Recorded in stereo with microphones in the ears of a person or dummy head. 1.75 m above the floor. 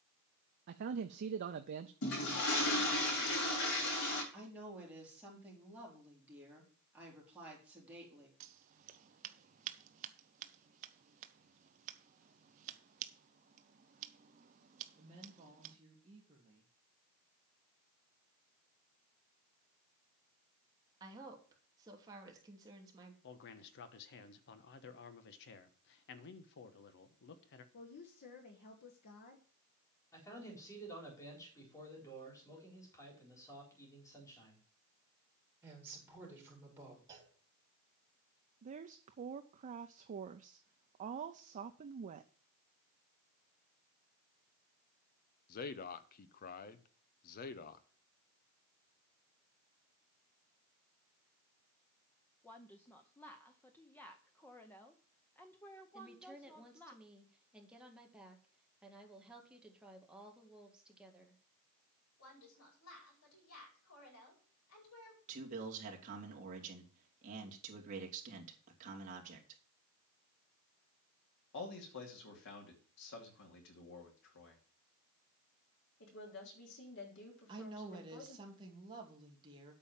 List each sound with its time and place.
0.7 s a man speaking: 60° right (ahead or behind), 0.6 m
2.0 s a toilet flushing: 75° left (ahead or behind), 4 m
4.3 s a woman speaking: 10° right (ahead or behind), 4.5 m
8.4 s scissors: 45° right (ahead or behind), 0.8 m
15.0 s a woman speaking: 25° right (ahead or behind), 2.5 m
21.0 s a woman speaking: 25° right (ahead or behind), 2.5 m
23.2 s a man speaking: 60° left (ahead or behind), 1.1 m
27.7 s a woman speaking: 60° left (ahead or behind), 1.4 m
30.1 s a man speaking: 15° left (ahead or behind), 4 m
35.6 s a woman speaking: 15° right (ahead or behind), 4.5 m
37.1 s a clunk: 20° right (ahead or behind), 3 m
38.6 s a woman speaking: 45° right (ahead or behind), 0.6 m
45.5 s a man speaking: 50° left (ahead or behind), 0.9 m
52.4 s a woman speaking: 10° left (ahead or behind), 0.7 m
55.9 s a woman speaking: 10° right (ahead or behind), 2 m
62.2 s a woman speaking: 85° left, 5 m
65.3 s a man speaking: 45° right (ahead or behind), 2.5 m
71.5 s a man speaking: 65° left (ahead or behind), 2.5 m
76.0 s a woman speaking: 70° left (ahead or behind), 3.5 m
77.5 s a woman speaking: 30° right (ahead or behind), 2.5 m